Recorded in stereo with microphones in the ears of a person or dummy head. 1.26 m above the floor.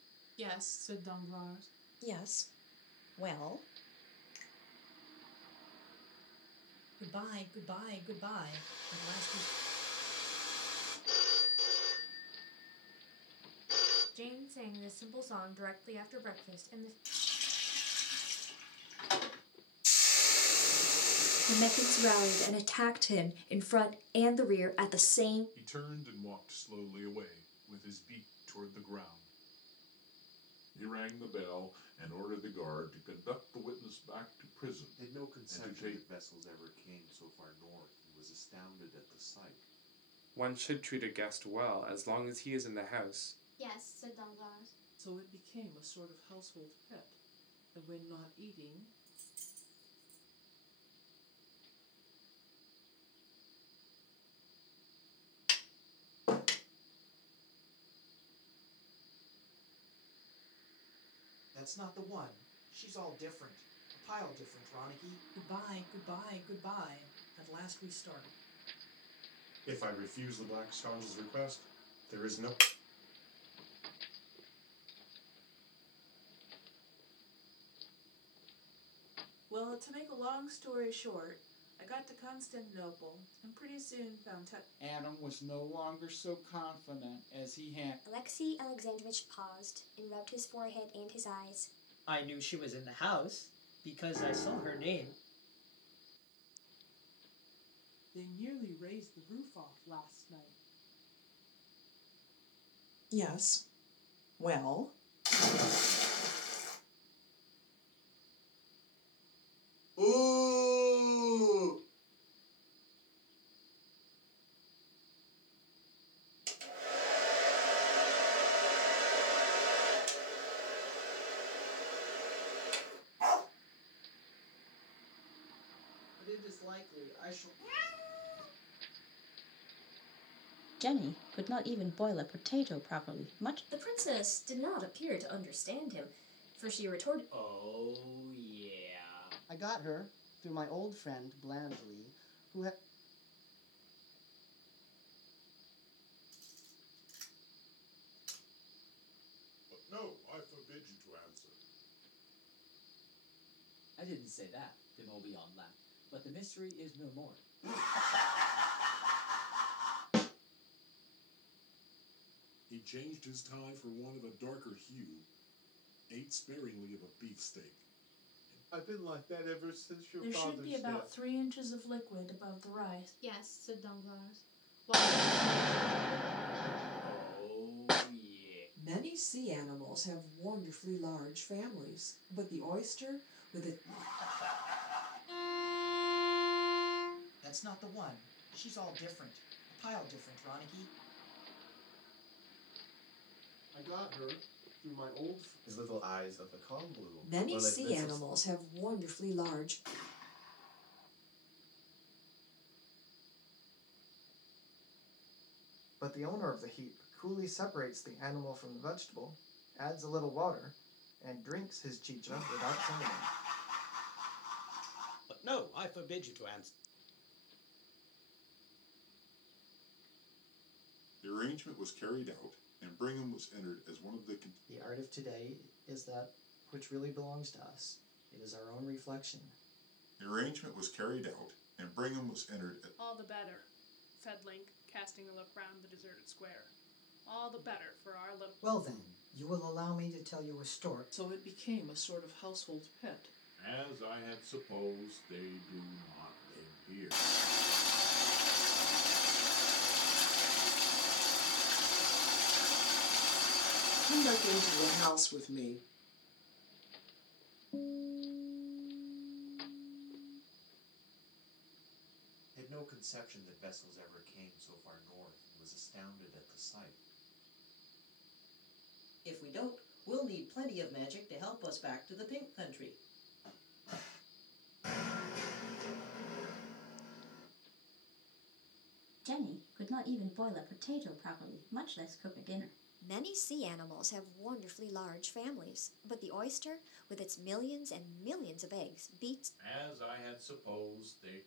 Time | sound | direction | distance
0.4 | a woman speaking | 40° right (ahead or behind) | 0.7 m
2.0 | a woman speaking | 35° left (ahead or behind) | 0.6 m
4.3 | a finger snap | 45° left (ahead or behind) | 0.8 m
7.0 | a man speaking | 50° right (ahead or behind) | 0.8 m
8.4 | a hair dryer | 30° left (ahead or behind) | 1.1 m
11.1 | a phone ringing | 55° left (ahead or behind) | 0.9 m
14.2 | a woman speaking | 50° right (ahead or behind) | 0.9 m
17.1 | a running tap | 70° left (ahead or behind) | 2 m
19.8 | frying | 50° left (ahead or behind) | 0.6 m
21.5 | a woman speaking | 60° left (ahead or behind) | 0.7 m
25.6 | a man speaking | 15° right (ahead or behind) | 1.1 m
30.8 | a man speaking | 25° left (ahead or behind) | 0.9 m
35.0 | a man speaking | 30° right (ahead or behind) | 1.6 m
40.4 | a man speaking | 55° right (ahead or behind) | 0.6 m
43.6 | a woman speaking | 85° left | 1.8 m
45.0 | a woman speaking | 80° right | 1.2 m
49.1 | keys jangling | 55° right (ahead or behind) | 1.6 m
55.5 | tapping | 65° left (ahead or behind) | 1.4 m
61.5 | a man speaking | 40° right (ahead or behind) | 1.5 m
65.3 | a man speaking | 70° right (ahead or behind) | 1.4 m
69.7 | a man speaking | 65° right (ahead or behind) | 1.5 m
72.6 | breaking glass | 55° left (ahead or behind) | 1.0 m
79.5 | a woman speaking | 65° right (ahead or behind) | 1.2 m
84.8 | a woman speaking | 25° left (ahead or behind) | 0.6 m
88.0 | a woman speaking | 70° left (ahead or behind) | 0.8 m
92.1 | a woman speaking | 65° left (ahead or behind) | 1.4 m
94.2 | a piano | 60° left (ahead or behind) | 1.6 m
98.1 | a woman speaking | 70° left (ahead or behind) | 0.7 m
103.1 | a woman speaking | 45° left (ahead or behind) | 0.6 m
105.2 | a splash | 60° left (ahead or behind) | 1.3 m
110.0 | a shout | 85° left | 1.6 m
116.5 | a hair dryer | 50° right (ahead or behind) | 1.0 m
123.2 | a dog barking | 65° right (ahead or behind) | 2.5 m
126.2 | a woman speaking | 70° right (ahead or behind) | 1.5 m
127.6 | a cat meowing | 60° left (ahead or behind) | 2 m
130.8 | a woman speaking | centre (ahead or behind) | 0.5 m
133.7 | a woman speaking | 75° right (ahead or behind) | 1.4 m
137.3 | a man speaking | 60° right (ahead or behind) | 2 m
139.5 | a man speaking | 20° left (ahead or behind) | 0.6 m
141.7 | a snare drum | 40° left (ahead or behind) | 0.9 m
146.3 | a camera shutter | 50° right (ahead or behind) | 2.5 m
149.7 | a man speaking | 60° right (ahead or behind) | 2.5 m
154.0 | a man speaking | 75° left (ahead or behind) | 1.3 m
157.6 | laughter | 80° left | 1.7 m
160.1 | a snare drum | 5° right (ahead or behind) | 0.6 m
162.7 | a man speaking | 70° left (ahead or behind) | 1.7 m
168.7 | a man speaking | 55° right (ahead or behind) | 2.0 m
170.2 | a woman speaking | 85° left | 1.5 m
173.2 | a woman speaking | 50° left (ahead or behind) | 1.3 m
174.9 | an explosion | centre (ahead or behind) | 0.6 m
177.0 | a man speaking | 55° left (ahead or behind) | 1.1 m
178.8 | a woman speaking | 35° right (ahead or behind) | 1.7 m
183.8 | laughter | 50° left (ahead or behind) | 1.3 m
185.3 | a violin | 25° left (ahead or behind) | 0.6 m
187.4 | a man speaking | 65° left (ahead or behind) | 1.4 m
193.7 | a man speaking | 60° right (ahead or behind) | 2.5 m
195.7 | a man speaking | 30° right (ahead or behind) | 1.5 m
197.2 | a woman speaking | 70° left (ahead or behind) | 1.5 m
199.8 | a gunshot | 65° left (ahead or behind) | 1.4 m
206.0 | a man speaking | 15° left (ahead or behind) | 1.0 m
212.3 | laughter | 55° left (ahead or behind) | 1.4 m
215.3 | a man speaking | 45° left (ahead or behind) | 0.6 m
221.2 | a man speaking | 70° left (ahead or behind) | 1.6 m
224.7 | a man speaking | 15° right (ahead or behind) | 1.1 m
230.2 | a man speaking | 85° right | 1.3 m
233.0 | a woman speaking | 35° left (ahead or behind) | 0.6 m
238.6 | a man speaking | 60° left (ahead or behind) | 1.3 m
241.1 | a woman speaking | 40° left (ahead or behind) | 0.9 m
243.6 | a man speaking | 85° right | 1.3 m
247.1 | boiling | 45° left (ahead or behind) | 1.0 m
254.1 | a woman speaking | 50° left (ahead or behind) | 0.9 m
257.7 | a guitar | 20° left (ahead or behind) | 0.5 m
262.6 | a man speaking | 45° right (ahead or behind) | 2 m
269.2 | a woman speaking | 70° left (ahead or behind) | 2 m
273.4 | a cupboard door | 45° left (ahead or behind) | 1.6 m
274.8 | knocking | 50° left (ahead or behind) | 0.9 m
279.2 | a woman speaking | 85° right | 1.7 m
283.0 | a woman speaking | 70° left (ahead or behind) | 0.5 m
289.6 | a man speaking | 65° right (ahead or behind) | 2.5 m